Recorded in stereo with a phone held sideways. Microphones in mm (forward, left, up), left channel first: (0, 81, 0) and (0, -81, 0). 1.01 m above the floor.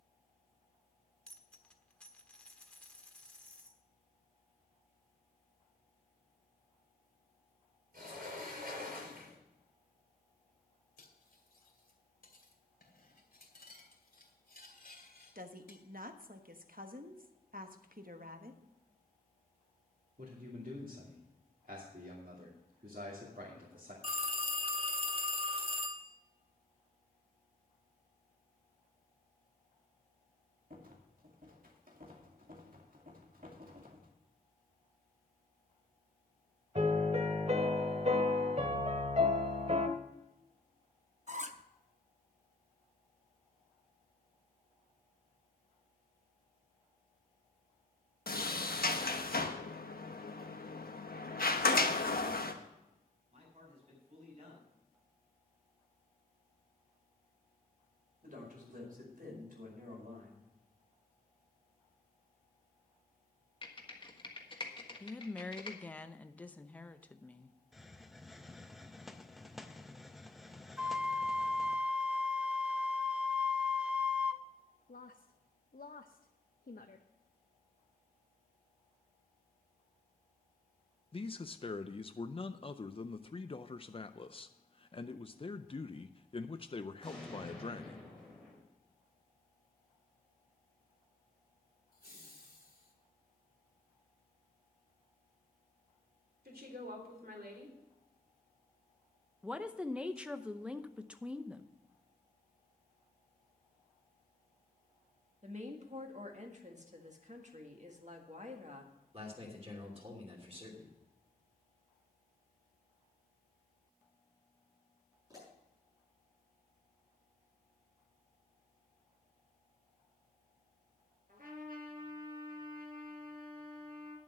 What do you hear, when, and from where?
1.3 s a dropped coin: 10° left (ahead or behind), 1.3 m
7.9 s a sliding door: 60° right (ahead or behind), 5.5 m
11.0 s cutlery clinking: 65° left (ahead or behind), 2.5 m
15.3 s a woman speaking: 60° right (ahead or behind), 1.1 m
20.2 s a man speaking: 60° right (ahead or behind), 2.5 m
24.0 s a phone ringing: 35° right (ahead or behind), 1.2 m
30.7 s a rattle: 60° right (ahead or behind), 2 m
36.8 s a piano: 45° right (ahead or behind), 1.3 m
41.3 s a squeak: 50° right (ahead or behind), 0.6 m
48.3 s a sliding door: 70° left (ahead or behind), 1.2 m
53.3 s a man speaking: 40° right (ahead or behind), 7 m
58.2 s a man speaking: 60° right (ahead or behind), 5 m
63.6 s typing on a keyboard: 35° left (ahead or behind), 1.5 m
65.0 s a woman speaking: 10° left (ahead or behind), 0.7 m
67.7 s a hiss: centre (ahead or behind), 0.6 m
70.8 s a flute: 5° right (ahead or behind), 0.7 m
74.9 s a woman speaking: 60° left (ahead or behind), 0.7 m
81.1 s a man speaking: 35° left (ahead or behind), 0.5 m
87.0 s an explosion: centre (ahead or behind), 4 m
91.9 s laughter: 65° left (ahead or behind), 3 m
96.5 s a woman speaking: 70° right (ahead or behind), 3 m
99.4 s a woman speaking: 5° right (ahead or behind), 0.8 m
105.4 s a woman speaking: 45° right (ahead or behind), 1.8 m
109.1 s a man speaking: 35° right (ahead or behind), 3 m
115.3 s a pop: 25° right (ahead or behind), 7 m
121.3 s a trumpet: 60° right (ahead or behind), 3.5 m